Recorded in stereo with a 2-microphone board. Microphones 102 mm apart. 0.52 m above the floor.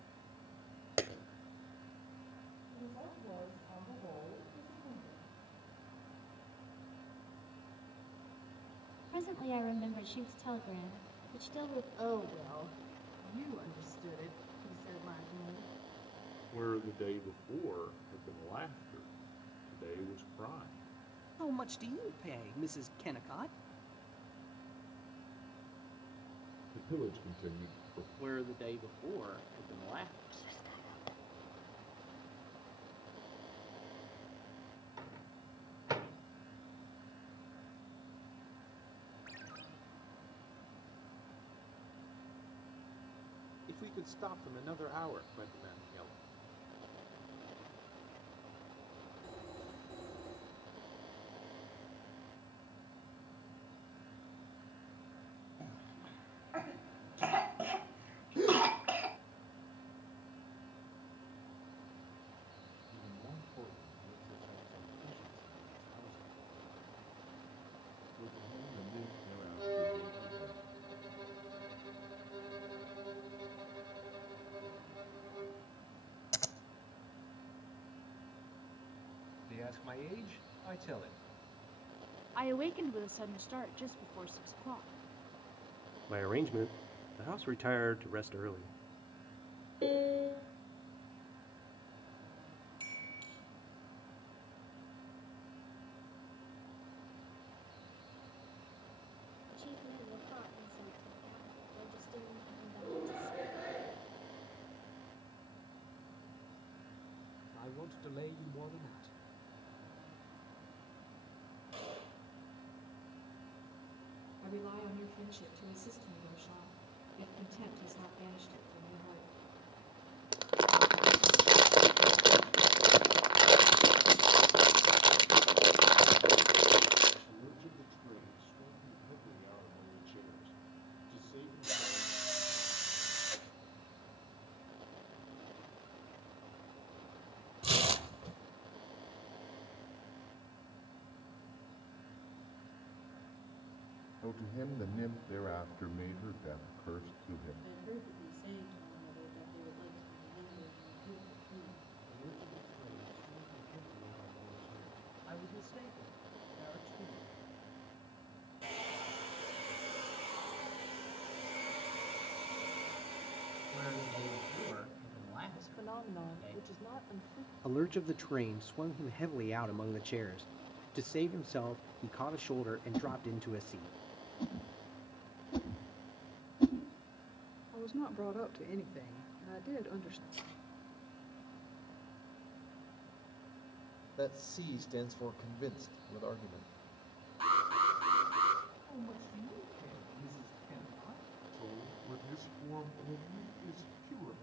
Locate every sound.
1.0 s a clap: 25° right (ahead or behind), 2 m
2.7 s a woman speaking: 65° right (ahead or behind), 9.5 m
9.1 s a woman speaking: 65° left (ahead or behind), 3 m
12.0 s a woman speaking: 35° right (ahead or behind), 5 m
16.5 s a man speaking: 25° left (ahead or behind), 1.3 m
21.4 s a man speaking: 5° left (ahead or behind), 0.7 m
26.7 s a man speaking: 50° right (ahead or behind), 1.7 m
28.2 s a man speaking: 15° right (ahead or behind), 1.0 m
30.3 s whispering: 50° left (ahead or behind), 0.9 m
35.0 s a microwave: 40° right (ahead or behind), 1.5 m
39.3 s a ringtone: 30° right (ahead or behind), 4.5 m
43.7 s a man speaking: 40° right (ahead or behind), 0.9 m
49.2 s a phone ringing: 40° right (ahead or behind), 9.5 m
55.6 s a cough: 20° right (ahead or behind), 0.7 m
58.4 s a gasp: 60° right (ahead or behind), 9.5 m
62.9 s a man speaking: 60° right (ahead or behind), 3 m
68.2 s a man speaking: 80° right, 5 m
69.6 s a violin: 40° right (ahead or behind), 1.1 m
76.3 s scissors: 30° left (ahead or behind), 0.6 m
79.5 s a man speaking: 10° right (ahead or behind), 3 m
82.3 s a woman speaking: 15° right (ahead or behind), 0.7 m
86.1 s a man speaking: 20° right (ahead or behind), 0.8 m
89.8 s a piano: 80° right, 3 m
92.8 s a chime: 50° right (ahead or behind), 9.5 m
99.5 s a woman speaking: 60° right (ahead or behind), 3 m
102.8 s a shout: 20° right (ahead or behind), 7 m
107.5 s a man speaking: 45° left (ahead or behind), 1.2 m
111.7 s a gunshot: 70° right (ahead or behind), 1.8 m
114.4 s a woman speaking: 80° right, 5.5 m
120.3 s crumpling: 50° right (ahead or behind), 0.7 m
127.3 s a man speaking: 70° right (ahead or behind), 7 m
131.6 s a drill: 5° right (ahead or behind), 3.5 m
137.6 s tearing paper: 70° right (ahead or behind), 1.5 m
144.2 s a man speaking: 45° left (ahead or behind), 3 m
147.6 s a woman speaking: 60° right (ahead or behind), 6.5 m
152.1 s a man speaking: 55° right (ahead or behind), 8 m
155.3 s a woman speaking: centre (ahead or behind), 3 m
158.6 s a hair dryer: 70° right (ahead or behind), 7 m
163.7 s a man speaking: 15° right (ahead or behind), 6.5 m
165.6 s a woman speaking: 30° left (ahead or behind), 1.4 m
167.6 s a man speaking: 10° left (ahead or behind), 0.7 m
172.9 s a whoosh: 50° left (ahead or behind), 3 m
177.7 s a woman speaking: 10° left (ahead or behind), 1.5 m
180.3 s a thud: 65° right (ahead or behind), 5 m
184.2 s a man speaking: 45° left (ahead or behind), 1.6 m
187.4 s an alarm: 60° right (ahead or behind), 9 m
188.8 s a man speaking: 25° right (ahead or behind), 5 m
191.5 s a man speaking: 35° right (ahead or behind), 4.5 m